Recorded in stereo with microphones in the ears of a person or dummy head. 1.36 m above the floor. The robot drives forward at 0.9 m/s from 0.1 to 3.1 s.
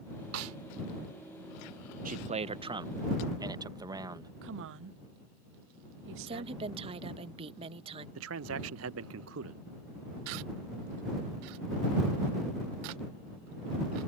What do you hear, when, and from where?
0.3 s a snare drum: 80° right; by 0.6 s 85° right
2.0 s a man speaking: 45° right (ahead or behind); by 4.3 s 25° right (ahead or behind)
4.4 s a woman speaking: 65° right (ahead or behind)
6.3 s a woman speaking: 30° right (ahead or behind)
8.2 s a man speaking: 70° right (ahead or behind)